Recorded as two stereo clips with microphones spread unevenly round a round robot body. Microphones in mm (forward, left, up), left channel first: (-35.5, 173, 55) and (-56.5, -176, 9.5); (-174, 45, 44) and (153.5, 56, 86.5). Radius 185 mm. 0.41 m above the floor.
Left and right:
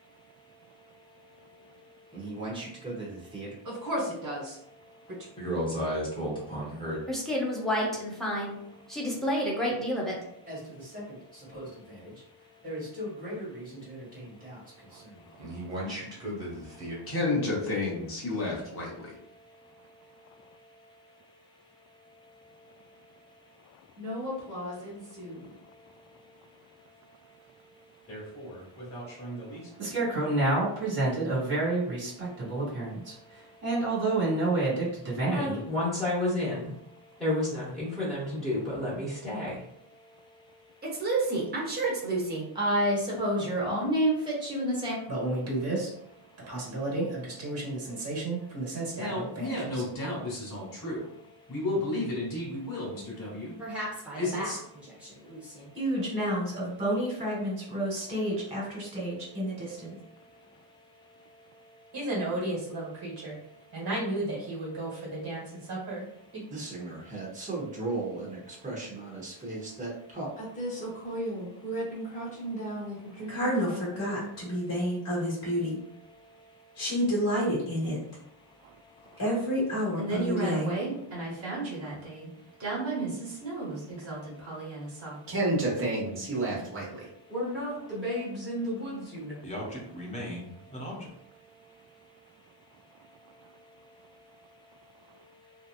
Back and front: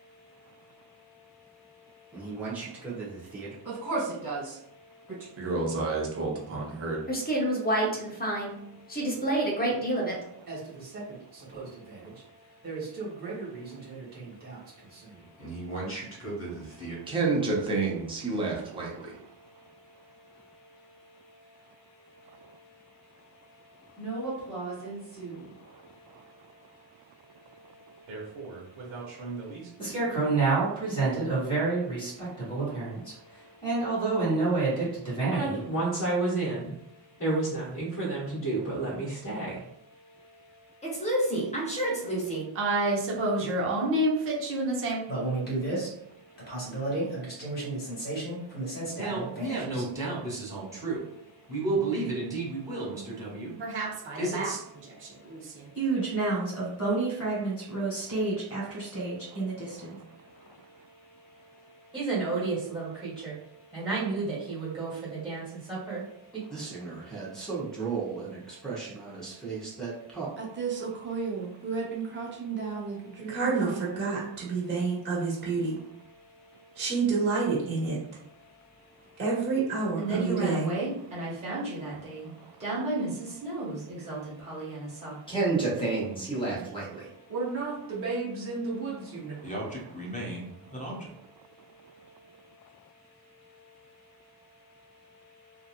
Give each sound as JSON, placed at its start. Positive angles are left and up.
{"t": 2.1, "sound": "a man speaking", "azimuth_deg": -95, "distance_m": 0.8}
{"t": 3.6, "sound": "a woman speaking", "azimuth_deg": -85, "distance_m": 1.9}
{"t": 5.4, "sound": "a man speaking", "azimuth_deg": 10, "distance_m": 0.9}
{"t": 7.1, "sound": "a woman speaking", "azimuth_deg": -175, "distance_m": 0.8}
{"t": 10.5, "sound": "a man speaking", "azimuth_deg": -55, "distance_m": 1.7}
{"t": 15.4, "sound": "a man speaking", "azimuth_deg": -160, "distance_m": 1.5}
{"t": 17.1, "sound": "a man speaking", "azimuth_deg": 75, "distance_m": 1.0}
{"t": 24.0, "sound": "a woman speaking", "azimuth_deg": -100, "distance_m": 1.5}
{"t": 28.1, "sound": "a man speaking", "azimuth_deg": 20, "distance_m": 1.3}
{"t": 29.8, "sound": "a man speaking", "azimuth_deg": -120, "distance_m": 1.8}
{"t": 35.3, "sound": "a woman speaking", "azimuth_deg": -175, "distance_m": 1.0}
{"t": 40.8, "sound": "a woman speaking", "azimuth_deg": -130, "distance_m": 1.0}
{"t": 42.5, "sound": "a woman speaking", "azimuth_deg": -35, "distance_m": 0.9}
{"t": 45.1, "sound": "a man speaking", "azimuth_deg": -125, "distance_m": 1.4}
{"t": 48.9, "sound": "a man speaking", "azimuth_deg": 85, "distance_m": 1.6}
{"t": 53.6, "sound": "a woman speaking", "azimuth_deg": -25, "distance_m": 0.9}
{"t": 55.8, "sound": "a woman speaking", "azimuth_deg": -155, "distance_m": 2.0}
{"t": 61.9, "sound": "a woman speaking", "azimuth_deg": -75, "distance_m": 1.7}
{"t": 66.5, "sound": "a man speaking", "azimuth_deg": -105, "distance_m": 0.8}
{"t": 70.4, "sound": "a woman speaking", "azimuth_deg": 25, "distance_m": 0.9}
{"t": 73.2, "sound": "a woman speaking", "azimuth_deg": 55, "distance_m": 1.4}
{"t": 80.0, "sound": "a woman speaking", "azimuth_deg": -70, "distance_m": 1.5}
{"t": 85.3, "sound": "a man speaking", "azimuth_deg": -115, "distance_m": 1.2}
{"t": 87.3, "sound": "a woman speaking", "azimuth_deg": -15, "distance_m": 1.2}
{"t": 89.4, "sound": "a man speaking", "azimuth_deg": 155, "distance_m": 0.9}